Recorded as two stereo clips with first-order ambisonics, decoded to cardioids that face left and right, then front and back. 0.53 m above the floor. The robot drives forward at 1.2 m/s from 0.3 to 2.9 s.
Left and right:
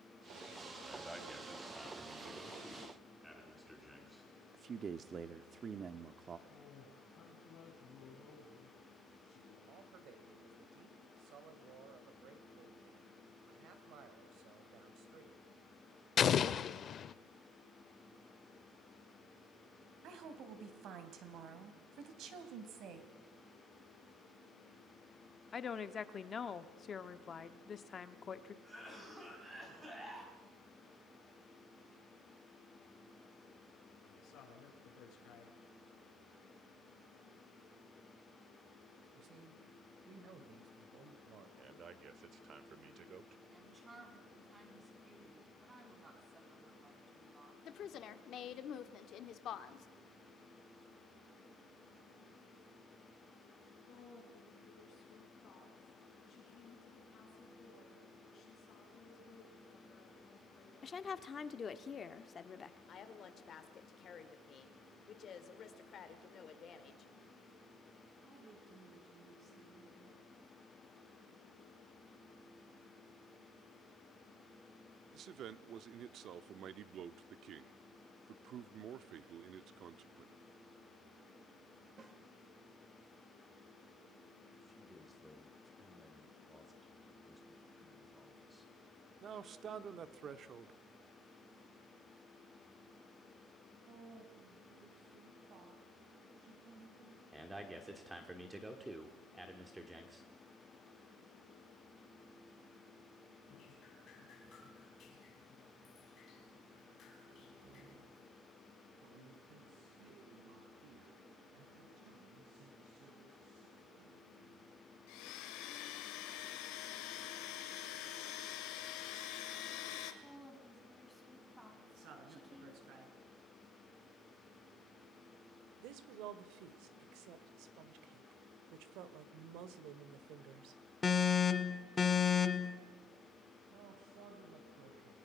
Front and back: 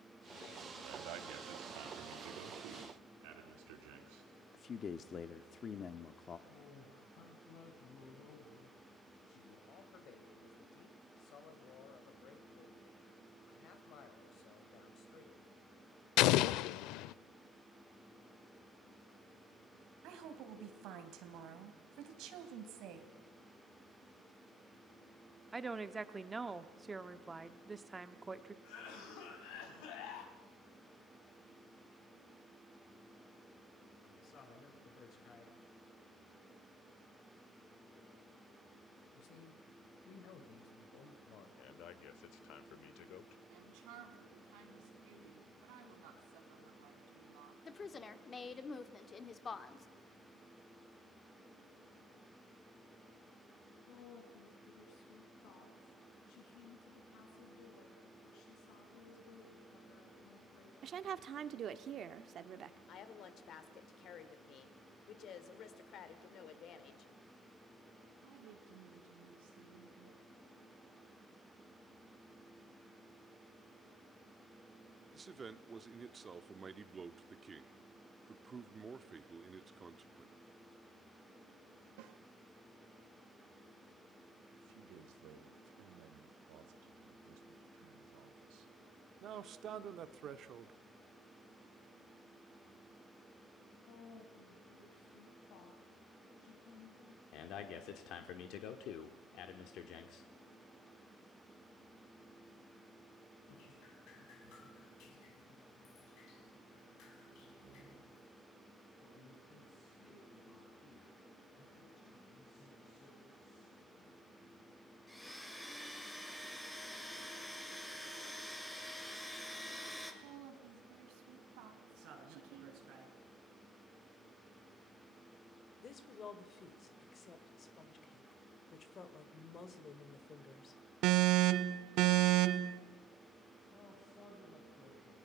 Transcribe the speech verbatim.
As I guess it's time for me, added Mister Jenks. A few days later, three men were caught. All pervading was the deep, sullen roar of a great wind, a half mile or so downstream. I hope it will be fine tomorrow, for the children's sake. I don't exactly know, Sierra replied, this time quite true. I guess it's time for me to go. The prisoner made a movement in his bonds. I shan't have time to do it here, said Rebecca. I have a lunch basket to carry with me, which is aristocratic and no advantage. This event was in itself a mighty blow to the king, but proved more fatal in its consequence. A few days later, three men in the closet entered the king's office. Now stand on that threshold. And I guess it's time for me to go too, added Mister Jenks. This was all the feast except sponge cake, which felt like muslin in the fingers.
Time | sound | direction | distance
0.8 | a man speaking | 175° left | 2 m
4.5 | a man speaking | 35° right | 0.7 m
6.5 | a man speaking | 35° left | 4 m
9.7 | a man speaking | 45° right | 3 m
16.2 | an explosion | 30° left | 0.5 m
20.0 | a woman speaking | 140° right | 3 m
25.5 | a woman speaking | 115° left | 0.8 m
28.6 | a cough | 5° right | 4.5 m
34.0 | a man speaking | 45° left | 7.5 m
39.1 | a man speaking | 35° right | 3 m
41.6 | a man speaking | 30° right | 1.4 m
43.5 | a woman speaking | 170° right | 6 m
47.6 | a woman speaking | 65° left | 1.1 m
53.9 | a woman speaking | 35° left | 8 m
60.8 | a woman speaking | 140° left | 0.9 m
62.9 | a woman speaking | 45° left | 1.9 m
68.2 | a woman speaking | 155° right | 7 m
75.1 | a man speaking | 120° right | 0.8 m
82.0 | a snare drum | 165° right | 1.3 m
84.6 | a man speaking | 175° left | 2 m
89.2 | a man speaking | 145° right | 1.0 m
93.9 | a woman speaking | 35° right | 4.5 m
97.3 | a man speaking | 5° right | 1.2 m
103.5 | dripping | 35° left | 4 m
107.3 | a cupboard door | 110° right | 9 m
109.0 | a man speaking | 65° right | 4.5 m
115.1 | a blender | 85° left | 1.9 m
120.2 | a woman speaking | straight behind | 4.5 m
121.8 | a man speaking | 135° right | 6 m
125.8 | a woman speaking | 65° right | 1.8 m
131.0 | an alarm | 160° left | 1.2 m
133.7 | a man speaking | 75° right | 3.5 m